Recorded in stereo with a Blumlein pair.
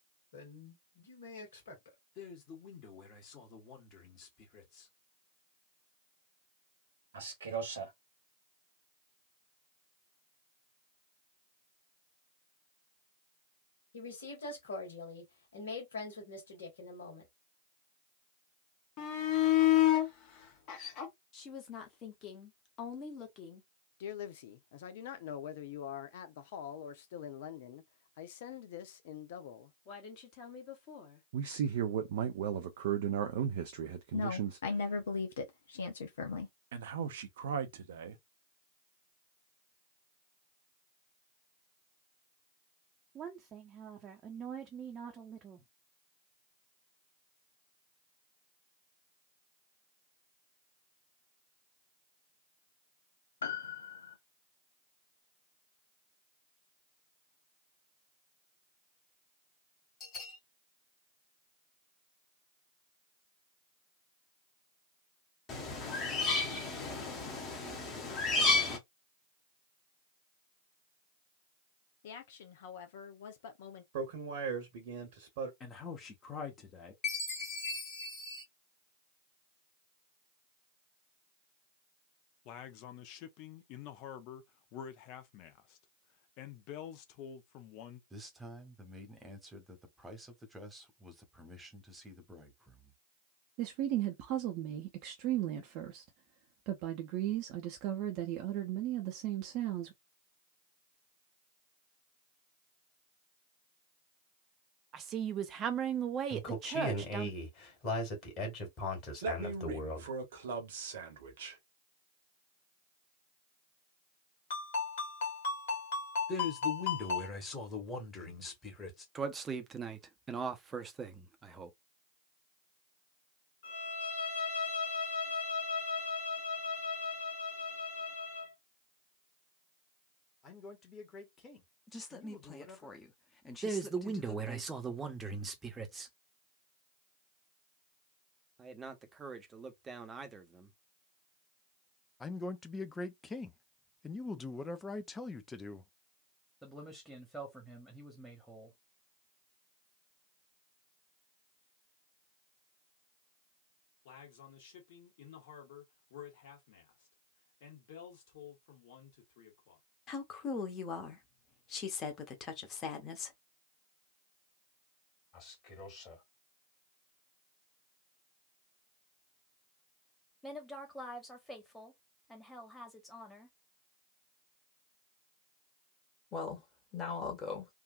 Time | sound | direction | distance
0.3 | a man speaking | 65° left | 1.9 m
2.1 | a man speaking | 35° left | 1.6 m
7.1 | a man speaking | 65° right | 1.3 m
13.9 | a woman speaking | 65° left | 1.9 m
19.0 | a shout | 40° left | 1.1 m
21.3 | a woman speaking | 35° left | 1.4 m
24.0 | a man speaking | 55° left | 0.6 m
29.9 | a woman speaking | 40° left | 1.7 m
31.3 | a man speaking | 55° right | 0.5 m
34.1 | a woman speaking | 65° left | 0.7 m
36.7 | a man speaking | 60° right | 0.7 m
43.1 | a woman speaking | 25° right | 0.8 m
53.4 | a piano | 70° left | 0.6 m
60.0 | a bell | 30° left | 2 m
65.5 | a bird | 25° left | 1.2 m
72.0 | a woman speaking | 55° left | 0.9 m
73.9 | a man speaking | 50° right | 1.1 m
75.6 | a man speaking | 25° left | 1.0 m
77.0 | a chime | 25° left | 1.5 m
82.5 | a man speaking | 45° left | 0.7 m
88.1 | a man speaking | 10° right | 1.2 m
93.6 | a woman speaking | 40° right | 0.7 m
104.9 | a woman speaking | 30° right | 0.6 m
106.3 | a man speaking | 35° left | 2 m
109.2 | a man speaking | 60° right | 1.2 m
114.5 | a ringtone | 55° left | 1.9 m
116.3 | a man speaking | 20° left | 1.5 m
119.2 | a man speaking | 20° right | 0.8 m
123.6 | a violin | 60° left | 0.9 m
130.4 | a man speaking | 25° left | 1.5 m
131.9 | a woman speaking | 15° left | 1.0 m
133.6 | a man speaking | 15° right | 1.0 m
138.6 | a man speaking | 15° right | 0.9 m
142.2 | a man speaking | 15° left | 0.5 m
146.6 | a man speaking | straight ahead | 1.3 m
154.1 | a man speaking | 55° left | 1.8 m
160.1 | a woman speaking | 30° left | 1.1 m
165.3 | a man speaking | 35° left | 2 m
170.4 | a woman speaking | 10° left | 1.4 m
176.3 | a woman speaking | 25° left | 1.6 m